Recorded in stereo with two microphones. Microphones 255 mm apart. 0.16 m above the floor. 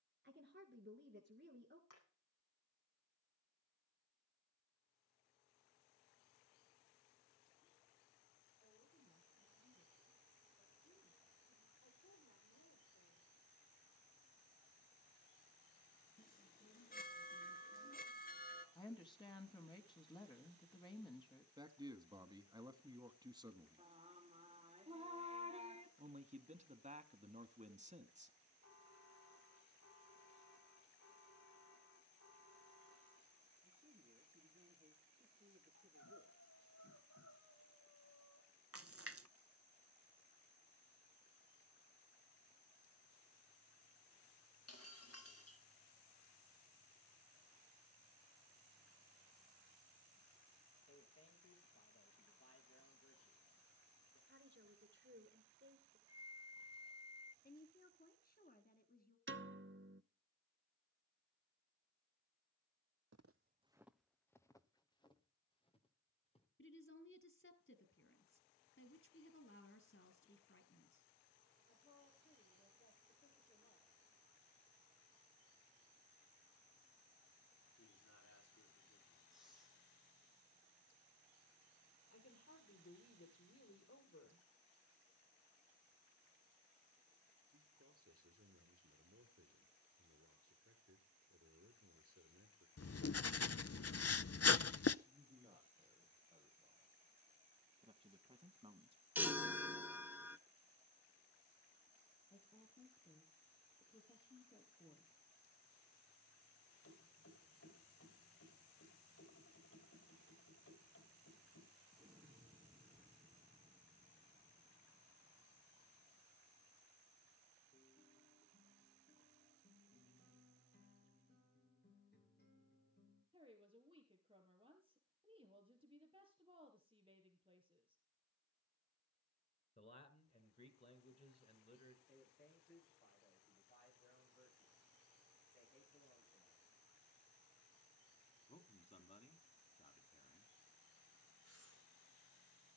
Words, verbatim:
I can hardly believe it's really over. I understand from Rachel's letter that the Raymond church... Fact is, Bobby, I left New York too suddenly. Only he'd been to the back of the North Wind since. In two years, he began his History of the Civil War. They would fain be inspired to devise their own virtue. If Khadija was a true and faithful, then you feel quite sure that it was your... But it is only a deceptive appearance, by which we have allowed ourselves to be frightened. A tall tree was thus the principal mark. He does not ask your forgiveness. I can hardly believe it's really over. These processes are known as metamorphism, and the rocks affected that are originally sedimentary. You do not, Harry, I reply. But up to the present moment. As Arthur spoke, the procession set forth. Harry was a week at Cromer once, and he holds it to be the best of all the sea-bathing places. The Latin and Greek languages and literature. They would fain crucify those who devise their own virtue. They hate the lonesome one. Welcome, somebody, shouted Harry.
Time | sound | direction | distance
0.2 | a woman speaking | 45° right (ahead or behind) | 1.9 m
1.9 | hammering | 75° left (ahead or behind) | 7.5 m
8.6 | a woman speaking | 45° left (ahead or behind) | 9.5 m
11.8 | a woman speaking | 80° left | 8.5 m
16.2 | a chime | 35° left (ahead or behind) | 1.8 m
18.8 | a woman speaking | 20° left (ahead or behind) | 1.4 m
21.6 | a man speaking | 15° right (ahead or behind) | 1.1 m
23.8 | singing | 25° right (ahead or behind) | 1.8 m
26.0 | a man speaking | 30° right (ahead or behind) | 1.1 m
28.6 | a buzzer | 80° left | 7.5 m
33.6 | a man speaking | 20° right (ahead or behind) | 6 m
35.8 | crying | 70° left (ahead or behind) | 10 m
38.7 | a splash | 60° right (ahead or behind) | 0.6 m
44.7 | breaking glass | 70° left (ahead or behind) | 5 m
50.9 | a man speaking | 60° left (ahead or behind) | 4 m
54.3 | a woman speaking | 50° right (ahead or behind) | 2.5 m
56.1 | a flute | 65° right (ahead or behind) | 0.5 m
57.4 | a woman speaking | 35° left (ahead or behind) | 2.0 m
59.3 | a piano | 50° right (ahead or behind) | 0.8 m
63.1 | footsteps | 80° right | 0.6 m
66.6 | a woman speaking | 50° left (ahead or behind) | 3 m
71.7 | a woman speaking | 40° left (ahead or behind) | 5.5 m
77.8 | a man speaking | 80° left | 10 m
79.3 | breathing | centre (ahead or behind) | 5 m
82.1 | a woman speaking | 70° left (ahead or behind) | 4 m
87.5 | a man speaking | 65° right (ahead or behind) | 3 m
92.8 | writing | 70° left (ahead or behind) | 0.6 m
95.0 | a man speaking | 15° right (ahead or behind) | 6.5 m
97.8 | a man speaking | 20° right (ahead or behind) | 1.0 m
99.2 | a chime | 5° right (ahead or behind) | 1.0 m
102.3 | a woman speaking | 20° left (ahead or behind) | 3.5 m
106.8 | keys jangling | 65° left (ahead or behind) | 3.5 m
111.9 | an explosion | 5° right (ahead or behind) | 9 m
117.7 | a guitar | 40° left (ahead or behind) | 7.5 m
123.3 | a woman speaking | 20° right (ahead or behind) | 3 m
129.8 | a man speaking | 35° left (ahead or behind) | 2 m
132.1 | a man speaking | 35° left (ahead or behind) | 8.5 m
138.5 | a man speaking | 25° left (ahead or behind) | 1.4 m
141.4 | breathing | 60° right (ahead or behind) | 2.5 m